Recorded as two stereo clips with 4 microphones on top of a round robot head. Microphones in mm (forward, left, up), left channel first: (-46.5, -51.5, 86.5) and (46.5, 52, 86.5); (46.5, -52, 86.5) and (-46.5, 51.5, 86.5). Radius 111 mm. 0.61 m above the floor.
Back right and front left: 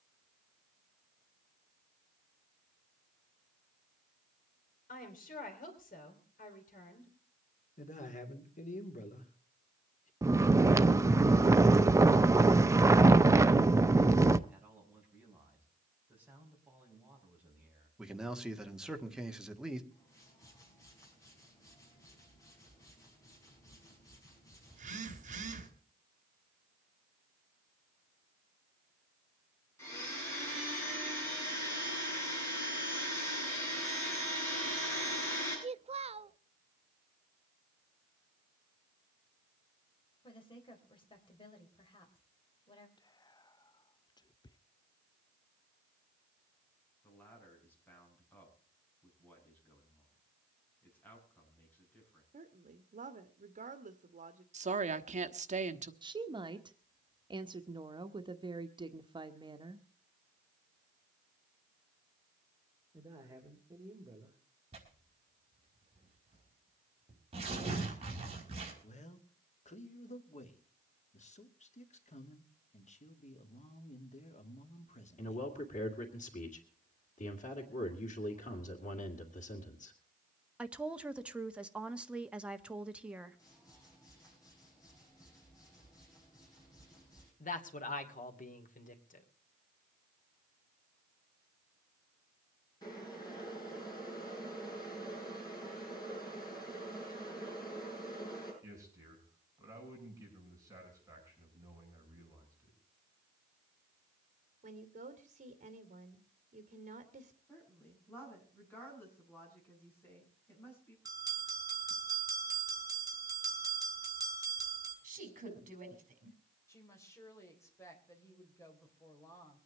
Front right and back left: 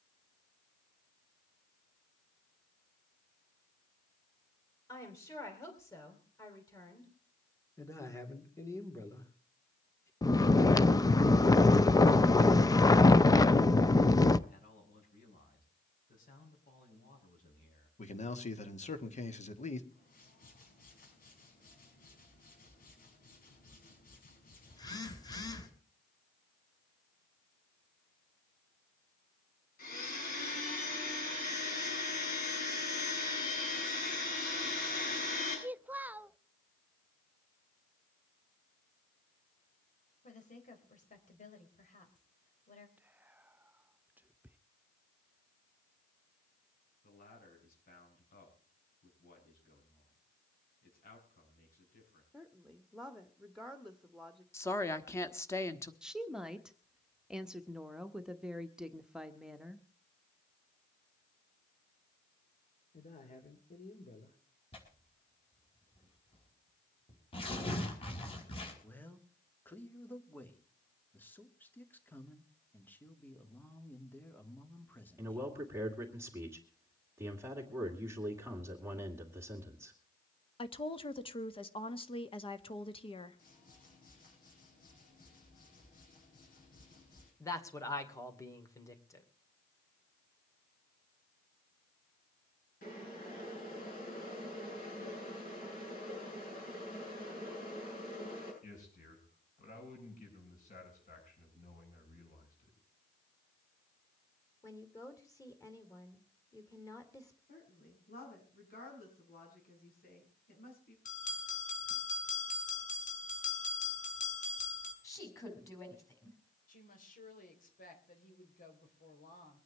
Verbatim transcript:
I am sure I hope so, I returned. And I haven't any umbrella. Had all at once realized the sound of falling water was in the air. We can now see that in certain cases at least, For the sake of respectability, perhaps. Whatever. The latter is bound up with what is going on. Its outcome makes it different. Certainly. Love it, regardless of logic. Sorry, I can't stay until. She might, answered Nora with a very dignified manner. And I haven't any umbrella. Well, clear the way. The soap stick's coming, and she'll be along in there among 'em present. In a well-prepared written speech, the emphatic word usually comes at one end of the sentence. I told her the truth as honestly as I have told it here. That's what I call being vindictive. Yes, dear, but I wouldn't give him the satisfaction of knowing I realized it. When you go to see anyone, you cannot dis- Certainly. Love it, regardless of logic, as you say. It must be. She couldn't do anything. She must surely expect that he would go before long.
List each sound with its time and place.
4.9 s a woman speaking: 110° right, 4 m
7.8 s a man speaking: 115° right, 3 m
10.2 s snoring: 5° right, 0.8 m
14.5 s a man speaking: 30° right, 6 m
18.0 s a man speaking: 40° right, 1.9 m
19.9 s a whoosh: 65° right, 5.5 m
24.7 s a phone buzzing: 15° left, 2 m
29.8 s a blender: 60° right, 8.5 m
35.6 s a child speaking: 60° left, 0.7 m
40.2 s a woman speaking: 80° right, 4 m
43.0 s whispering: 160° right, 0.6 m
47.0 s a man speaking: 55° right, 6.5 m
52.3 s a woman speaking: 40° left, 1.3 m
54.5 s a woman speaking: 20° left, 1.4 m
56.0 s a woman speaking: 50° left, 1.2 m
62.9 s a man speaking: 20° right, 2.5 m
64.7 s tearing paper: straight ahead, 5 m
68.8 s a man speaking: 125° right, 2 m
75.2 s a man speaking: 155° right, 2.5 m
80.6 s a woman speaking: 30° right, 1.5 m
83.4 s a whoosh: 70° right, 8.5 m
87.4 s a man speaking: 115° right, 2.5 m
92.8 s boiling: 70° right, 8.5 m
98.6 s a man speaking: 20° right, 8 m
104.6 s a woman speaking: 15° left, 2.5 m
107.5 s a woman speaking: 60° right, 7 m
111.0 s a bell: 15° right, 3.5 m
115.0 s a woman speaking: 20° left, 5 m
116.7 s a woman speaking: 65° right, 4 m